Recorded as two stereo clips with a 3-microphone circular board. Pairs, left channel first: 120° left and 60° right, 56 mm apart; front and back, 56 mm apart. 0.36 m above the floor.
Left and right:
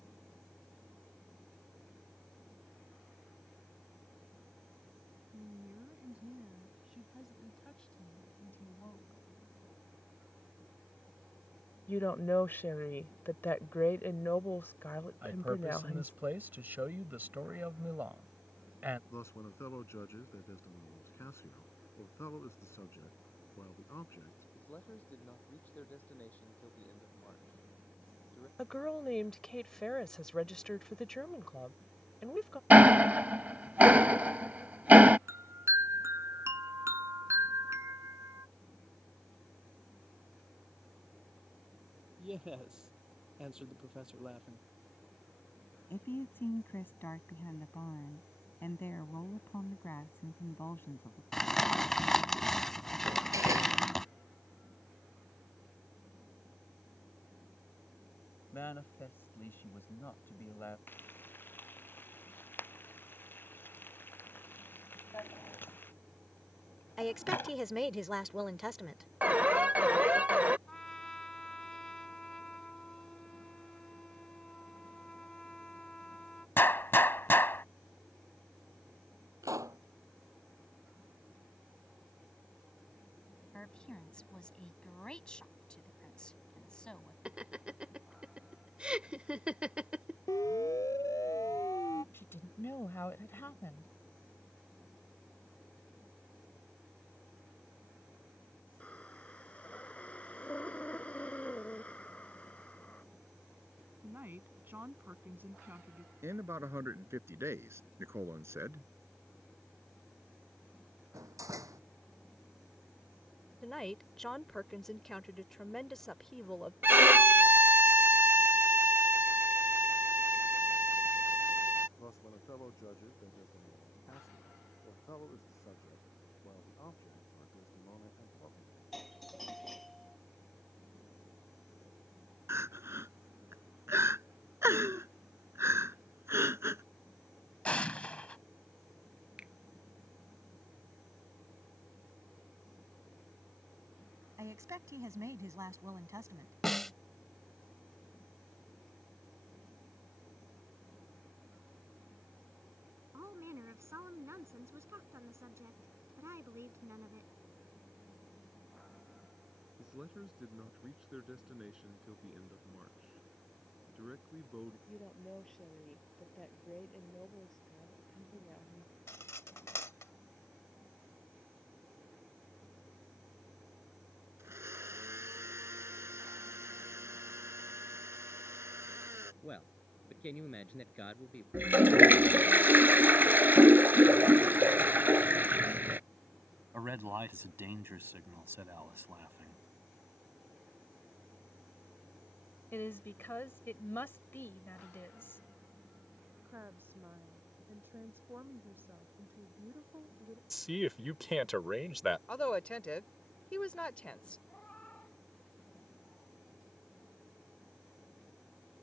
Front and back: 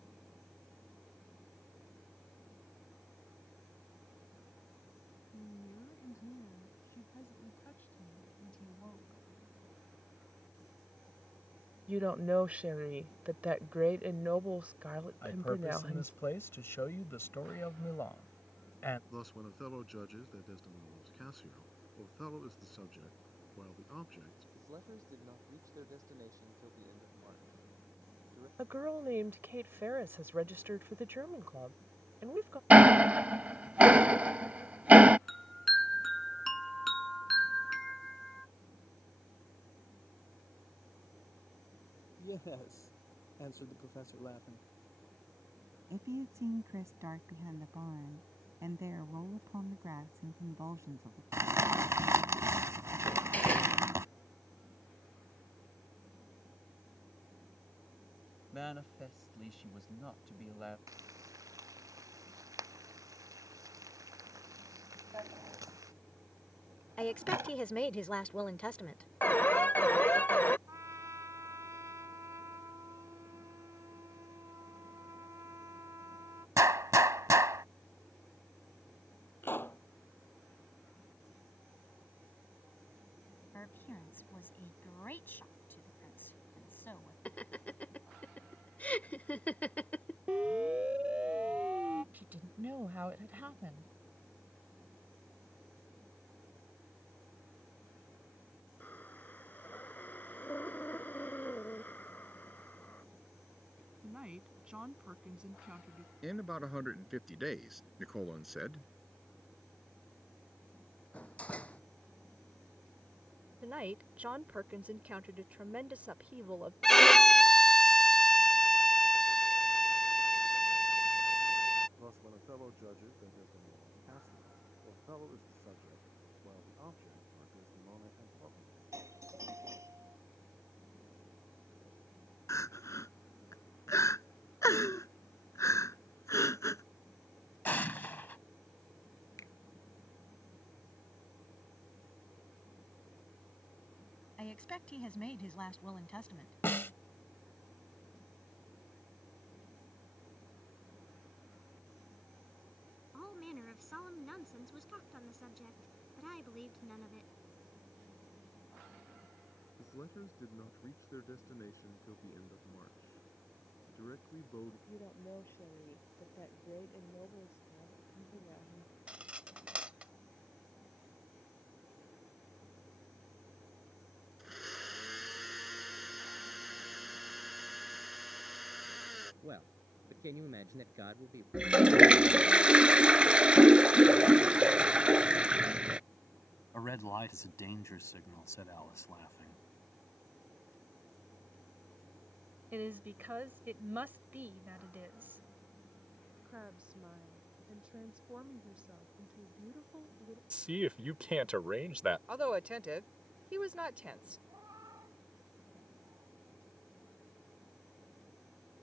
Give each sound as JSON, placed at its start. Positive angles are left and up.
{"t": 5.3, "sound": "a woman speaking", "azimuth_deg": -10}
{"t": 11.9, "sound": "a woman speaking", "azimuth_deg": 130}
{"t": 15.2, "sound": "a man speaking", "azimuth_deg": -20}
{"t": 19.1, "sound": "a man speaking", "azimuth_deg": 90}
{"t": 24.6, "sound": "a man speaking", "azimuth_deg": 180}
{"t": 28.6, "sound": "a woman speaking", "azimuth_deg": -165}
{"t": 32.7, "sound": "ticking", "azimuth_deg": -115}
{"t": 35.3, "sound": "a chime", "azimuth_deg": -85}
{"t": 42.2, "sound": "a man speaking", "azimuth_deg": 20}
{"t": 45.9, "sound": "a woman speaking", "azimuth_deg": 165}
{"t": 51.3, "sound": "crumpling", "azimuth_deg": -155}
{"t": 53.0, "sound": "a door slam", "azimuth_deg": -60}
{"t": 58.5, "sound": "a woman speaking", "azimuth_deg": 95}
{"t": 60.9, "sound": "frying", "azimuth_deg": 175}
{"t": 65.1, "sound": "a drawer", "azimuth_deg": 160}
{"t": 67.0, "sound": "a woman speaking", "azimuth_deg": 15}
{"t": 69.2, "sound": "an alarm", "azimuth_deg": -20}
{"t": 70.7, "sound": "a trumpet", "azimuth_deg": -160}
{"t": 76.6, "sound": "a gunshot", "azimuth_deg": 165}
{"t": 79.4, "sound": "a pop", "azimuth_deg": -50}
{"t": 83.5, "sound": "a woman speaking", "azimuth_deg": 50}
{"t": 87.2, "sound": "laughter", "azimuth_deg": -10}
{"t": 90.3, "sound": "a siren", "azimuth_deg": 110}
{"t": 92.1, "sound": "a woman speaking", "azimuth_deg": 135}
{"t": 98.8, "sound": "breathing", "azimuth_deg": 55}
{"t": 104.0, "sound": "a woman speaking", "azimuth_deg": -105}
{"t": 106.2, "sound": "a man speaking", "azimuth_deg": -95}
{"t": 111.1, "sound": "a door slam", "azimuth_deg": -65}
{"t": 113.6, "sound": "a woman speaking", "azimuth_deg": -170}
{"t": 116.8, "sound": "a violin", "azimuth_deg": -80}
{"t": 122.0, "sound": "a man speaking", "azimuth_deg": 140}
{"t": 128.9, "sound": "a doorbell", "azimuth_deg": -150}
{"t": 132.5, "sound": "crying", "azimuth_deg": -25}
{"t": 137.7, "sound": "an explosion", "azimuth_deg": 55}
{"t": 139.4, "sound": "a finger snap", "azimuth_deg": 10}
{"t": 144.4, "sound": "a woman speaking", "azimuth_deg": -70}
{"t": 146.6, "sound": "a snare drum", "azimuth_deg": 40}
{"t": 153.1, "sound": "a woman speaking", "azimuth_deg": -90}
{"t": 159.8, "sound": "a man speaking", "azimuth_deg": 20}
{"t": 164.9, "sound": "a woman speaking", "azimuth_deg": 40}
{"t": 169.1, "sound": "cutlery clinking", "azimuth_deg": 120}
{"t": 174.4, "sound": "a blender", "azimuth_deg": -90}
{"t": 179.4, "sound": "a man speaking", "azimuth_deg": -175}
{"t": 181.5, "sound": "a toilet flushing", "azimuth_deg": -110}
{"t": 186.7, "sound": "a man speaking", "azimuth_deg": -20}
{"t": 192.7, "sound": "a woman speaking", "azimuth_deg": 145}
{"t": 196.4, "sound": "a woman speaking", "azimuth_deg": -110}
{"t": 200.5, "sound": "a man speaking", "azimuth_deg": -140}
{"t": 202.3, "sound": "a woman speaking", "azimuth_deg": 155}
{"t": 204.5, "sound": "a cat meowing", "azimuth_deg": -175}